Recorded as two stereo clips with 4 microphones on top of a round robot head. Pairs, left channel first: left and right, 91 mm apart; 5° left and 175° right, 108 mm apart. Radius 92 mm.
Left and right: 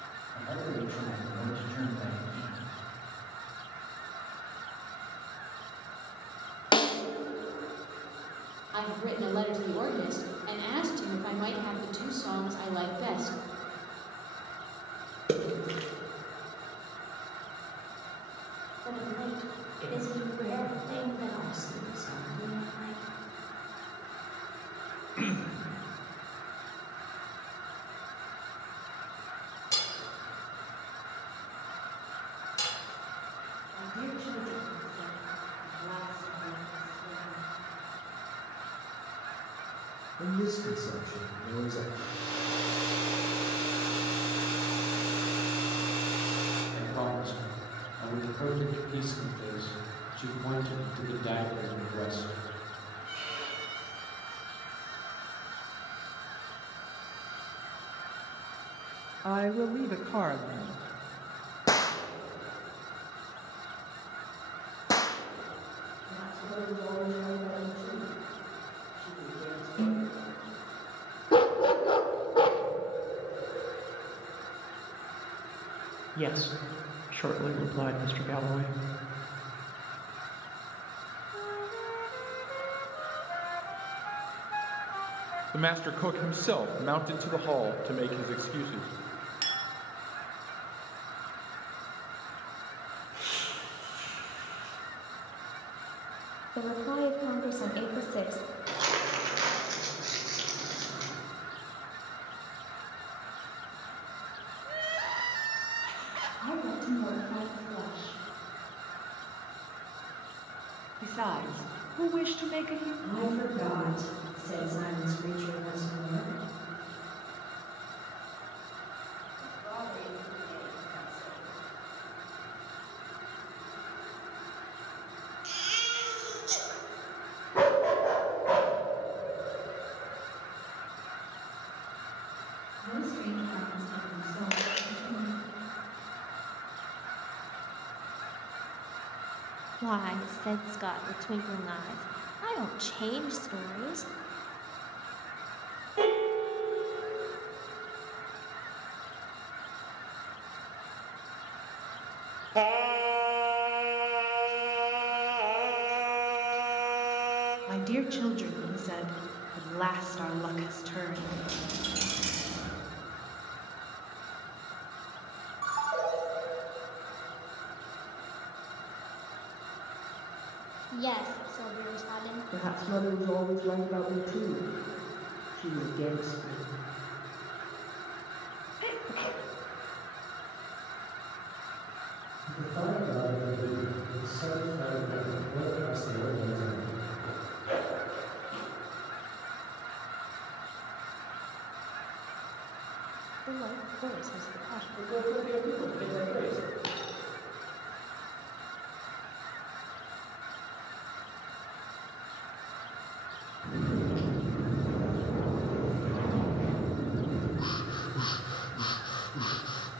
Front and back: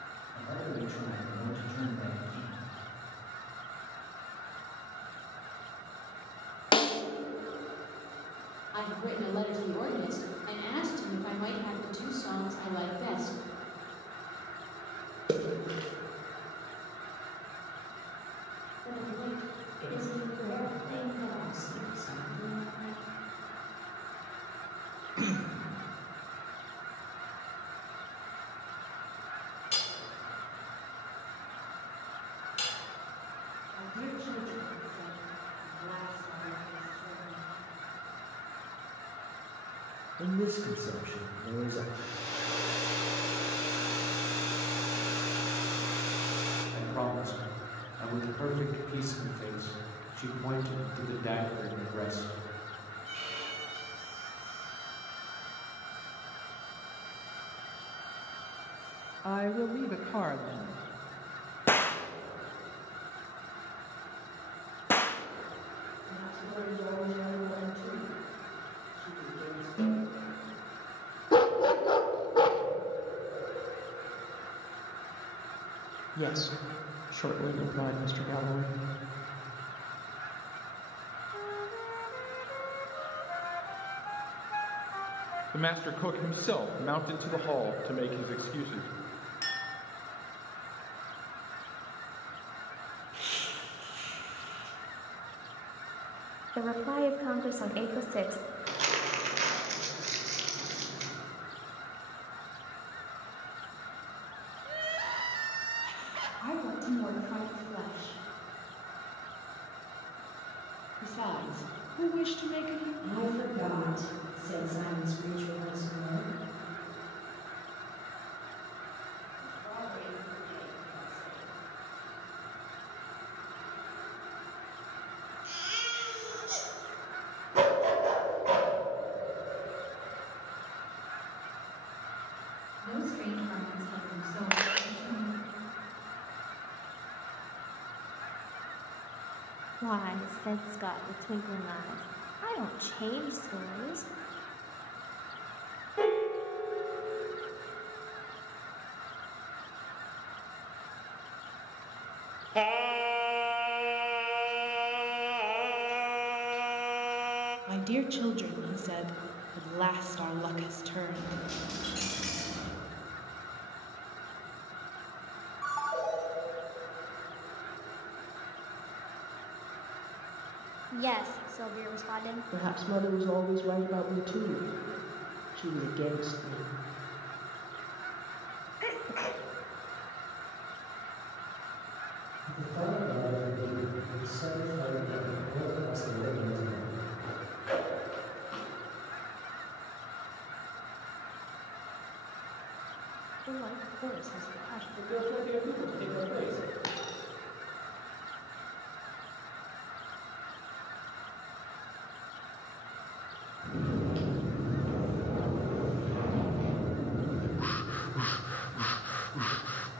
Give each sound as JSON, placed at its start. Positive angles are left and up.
{"t": 0.3, "sound": "a man speaking", "azimuth_deg": 25, "distance_m": 3.5}
{"t": 6.7, "sound": "a snare drum", "azimuth_deg": 50, "distance_m": 0.7}
{"t": 8.7, "sound": "a woman speaking", "azimuth_deg": -50, "distance_m": 1.9}
{"t": 15.3, "sound": "a splash", "azimuth_deg": -115, "distance_m": 0.9}
{"t": 18.8, "sound": "a woman speaking", "azimuth_deg": -10, "distance_m": 3.5}
{"t": 25.2, "sound": "throat clearing", "azimuth_deg": 150, "distance_m": 0.8}
{"t": 29.7, "sound": "hammering", "azimuth_deg": 35, "distance_m": 4.0}
{"t": 33.7, "sound": "a woman speaking", "azimuth_deg": -135, "distance_m": 1.6}
{"t": 40.2, "sound": "a man speaking", "azimuth_deg": 120, "distance_m": 0.8}
{"t": 41.9, "sound": "a hair dryer", "azimuth_deg": 70, "distance_m": 4.0}
{"t": 46.7, "sound": "a man speaking", "azimuth_deg": 70, "distance_m": 1.9}
{"t": 53.0, "sound": "a violin", "azimuth_deg": -165, "distance_m": 2.0}
{"t": 59.2, "sound": "a woman speaking", "azimuth_deg": -50, "distance_m": 0.5}
{"t": 61.7, "sound": "a gunshot", "azimuth_deg": 65, "distance_m": 0.7}
{"t": 66.1, "sound": "a woman speaking", "azimuth_deg": 175, "distance_m": 2.0}
{"t": 69.8, "sound": "a snare drum", "azimuth_deg": 70, "distance_m": 4.0}
{"t": 71.3, "sound": "a dog barking", "azimuth_deg": 55, "distance_m": 0.7}
{"t": 76.2, "sound": "a woman speaking", "azimuth_deg": 30, "distance_m": 1.0}
{"t": 81.3, "sound": "a flute", "azimuth_deg": 50, "distance_m": 0.7}
{"t": 85.5, "sound": "a man speaking", "azimuth_deg": -45, "distance_m": 0.8}
{"t": 89.4, "sound": "a clink", "azimuth_deg": -65, "distance_m": 1.4}
{"t": 93.1, "sound": "laughter", "azimuth_deg": -150, "distance_m": 3.0}
{"t": 96.6, "sound": "a woman speaking", "azimuth_deg": 115, "distance_m": 1.1}
{"t": 98.7, "sound": "crumpling", "azimuth_deg": -145, "distance_m": 1.3}
{"t": 104.7, "sound": "crying", "azimuth_deg": -130, "distance_m": 0.7}
{"t": 106.4, "sound": "a woman speaking", "azimuth_deg": 70, "distance_m": 1.6}
{"t": 111.0, "sound": "a woman speaking", "azimuth_deg": -20, "distance_m": 1.2}
{"t": 113.0, "sound": "a woman speaking", "azimuth_deg": 170, "distance_m": 3.5}
{"t": 119.4, "sound": "a woman speaking", "azimuth_deg": 25, "distance_m": 3.5}
{"t": 125.4, "sound": "a baby crying", "azimuth_deg": -95, "distance_m": 1.4}
{"t": 127.5, "sound": "a dog barking", "azimuth_deg": 165, "distance_m": 2.0}
{"t": 132.8, "sound": "a woman speaking", "azimuth_deg": 105, "distance_m": 3.5}
{"t": 134.5, "sound": "a camera shutter", "azimuth_deg": 110, "distance_m": 0.8}
{"t": 139.8, "sound": "a woman speaking", "azimuth_deg": 20, "distance_m": 0.7}
{"t": 146.0, "sound": "a piano", "azimuth_deg": -80, "distance_m": 0.5}
{"t": 152.6, "sound": "singing", "azimuth_deg": -95, "distance_m": 0.8}
{"t": 157.7, "sound": "a woman speaking", "azimuth_deg": 175, "distance_m": 0.9}
{"t": 161.2, "sound": "a dropped coin", "azimuth_deg": -80, "distance_m": 2.0}
{"t": 165.6, "sound": "a ringtone", "azimuth_deg": -85, "distance_m": 2.0}
{"t": 170.9, "sound": "a woman speaking", "azimuth_deg": 125, "distance_m": 0.8}
{"t": 172.5, "sound": "a woman speaking", "azimuth_deg": 150, "distance_m": 0.8}
{"t": 178.8, "sound": "a sneeze", "azimuth_deg": 70, "distance_m": 0.9}
{"t": 182.5, "sound": "a man speaking", "azimuth_deg": -150, "distance_m": 4.0}
{"t": 187.2, "sound": "a zipper", "azimuth_deg": 95, "distance_m": 2.5}
{"t": 193.5, "sound": "a woman speaking", "azimuth_deg": -70, "distance_m": 0.9}
{"t": 195.0, "sound": "a man speaking", "azimuth_deg": -175, "distance_m": 2.5}
{"t": 196.8, "sound": "a dropped coin", "azimuth_deg": 65, "distance_m": 1.0}
{"t": 203.6, "sound": "snoring", "azimuth_deg": 155, "distance_m": 4.0}
{"t": 207.6, "sound": "breathing", "azimuth_deg": 80, "distance_m": 0.7}